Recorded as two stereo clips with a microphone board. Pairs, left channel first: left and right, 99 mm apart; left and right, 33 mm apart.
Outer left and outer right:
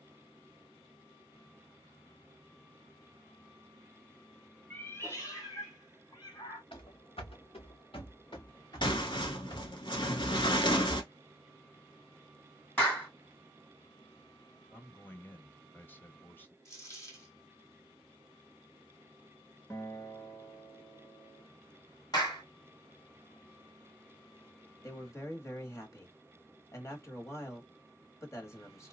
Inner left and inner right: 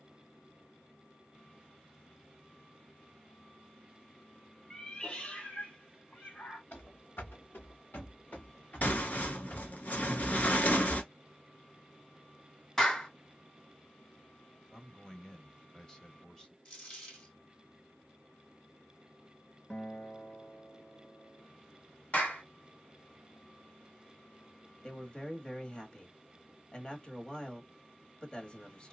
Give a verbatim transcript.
They were very, very happy. And after a while, but that is another story.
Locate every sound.
4.7 s a cat meowing: 15° left (ahead or behind), 0.8 m; by 6.6 s 50° left (ahead or behind), 2.5 m
6.7 s running footsteps: 60° left (ahead or behind), 1.2 m; by 9.8 s 30° left (ahead or behind), 2.5 m
8.8 s tearing paper: 55° left (ahead or behind), 1.1 m
12.8 s a clap: 20° left (ahead or behind), 2.5 m
14.7 s a man speaking: 20° left (ahead or behind), 1.0 m
16.6 s a dropped coin: 30° left (ahead or behind), 2 m
19.7 s a guitar: 25° left (ahead or behind), 0.9 m
22.1 s a clap: 45° left (ahead or behind), 2.0 m
24.8 s a man speaking: 30° left (ahead or behind), 1.1 m